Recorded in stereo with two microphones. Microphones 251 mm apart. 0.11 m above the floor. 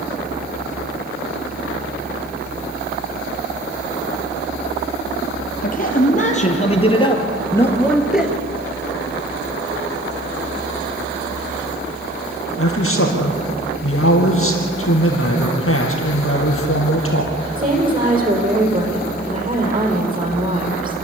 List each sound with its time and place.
5.6 s a man speaking: 35° left (ahead or behind), 4 m; by 8.4 s 5° right (ahead or behind), 2 m
12.6 s a man speaking: 60° left (ahead or behind), 4 m
17.6 s a woman speaking: 35° right (ahead or behind), 4.5 m